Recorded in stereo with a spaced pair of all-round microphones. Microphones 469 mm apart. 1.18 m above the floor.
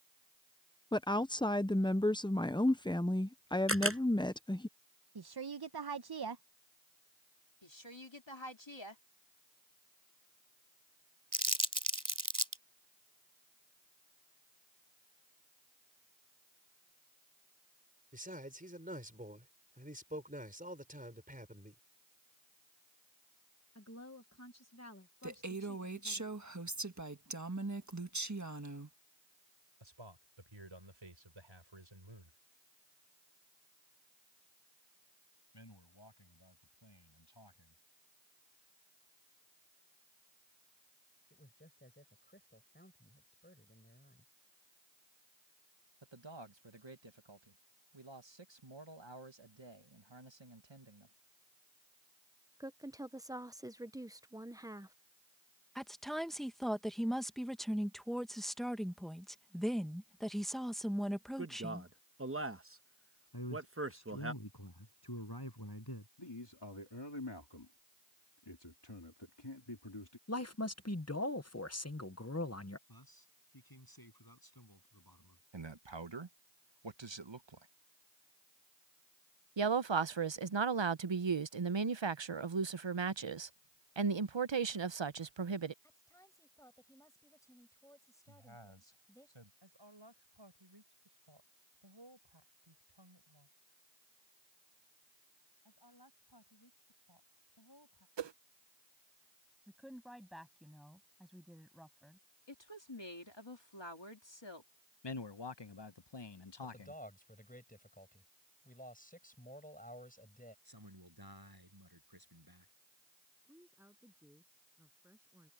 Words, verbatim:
But outside the members of my own family, I have never met a... Be sure you get the high chia. Be sure you get the high chia. Besides, he's a nice boy, and he spoke nice all the time to Pap and me. A glow of conscious valor. The eight oh eight show hosted by Dominic Luciano. A spot appeared on the face of the half-risen moon. Men were walking about the plain and talking. It was just as if a crystal fountain had spurted in their eyes. But the dogs were the great difficulty. We lost six mortal hours a day in harnessing and tending them. Cook until the sauce is reduced one half. At times he thought that he must be returning towards his starting point, then that he saw someone approaching. Good God, alas, what first will happen? I was glad to arrive when I did. These are the early Malcolm. It's a turnip that can't be produced. Life must be dull for a single girl on your... Thus, he came safe without stumble to the bottom of it. And that powder? What does it look like? Yellow phosphorus is not allowed to be used in the manufacture of lucifer matches, and the importation of such is prohibited. At times he thought that he must be returning towards his starting point. This, as our last party reached the spot, the whole pack gave tongue at once. As our last party reached the spot, the whole pack... We couldn't ride back, you know, as we did at Rufford. It was made of a flowered silk. Men were walking about the plain and talking. But the dogs were the great difficulty. We lost six mortal hours a day. Someone will die, muttered Crispin back. Squeeze out the juice of fresh orange.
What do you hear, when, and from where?
0.9 s a woman speaking: 10° left (ahead or behind)
3.7 s a camera shutter: 30° right (ahead or behind)
5.2 s a woman speaking: 55° right (ahead or behind)
7.6 s a woman speaking: 75° left (ahead or behind)
11.3 s crumpling: 45° right (ahead or behind)
18.1 s a man speaking: 20° right (ahead or behind)
23.8 s a woman speaking: 35° left (ahead or behind)
25.2 s a woman speaking: 40° right (ahead or behind)
29.8 s a man speaking: 90° right
35.5 s a man speaking: 60° left (ahead or behind)
41.3 s a man speaking: 25° left (ahead or behind)
46.0 s a man speaking: 70° right (ahead or behind)
52.6 s a woman speaking: 10° right (ahead or behind)
55.8 s a woman speaking: centre (ahead or behind)
61.4 s a man speaking: 30° right (ahead or behind)
63.3 s a man speaking: 55° left (ahead or behind)
66.2 s a man speaking: 65° left (ahead or behind)
70.3 s a man speaking: 35° left (ahead or behind)
72.9 s a man speaking: 50° left (ahead or behind)
75.5 s a man speaking: 70° right (ahead or behind)
79.6 s a woman speaking: 75° right (ahead or behind)
85.8 s a woman speaking: 5° left (ahead or behind)
88.3 s a man speaking: 85° right
89.6 s a woman speaking: 70° right (ahead or behind)
95.7 s a woman speaking: 55° left (ahead or behind)
98.2 s a whoosh: 70° right (ahead or behind)
99.7 s a woman speaking: centre (ahead or behind)
102.5 s a woman speaking: 70° left (ahead or behind)
105.0 s a man speaking: 65° left (ahead or behind)
106.6 s a man speaking: 20° left (ahead or behind)
110.7 s a man speaking: 50° right (ahead or behind)
113.3 s a woman speaking: 5° right (ahead or behind)